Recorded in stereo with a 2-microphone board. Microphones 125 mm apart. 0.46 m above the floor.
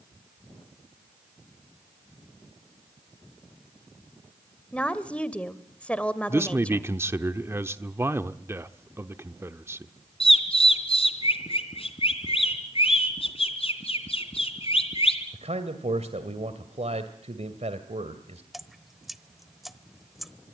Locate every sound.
4.7 s a woman speaking: 10° left (ahead or behind), 1.8 m
6.3 s a man speaking: 20° right (ahead or behind), 0.9 m
10.2 s a bird: 50° left (ahead or behind), 3 m
15.3 s a man speaking: 60° right (ahead or behind), 2 m
18.5 s dripping: centre (ahead or behind), 1.0 m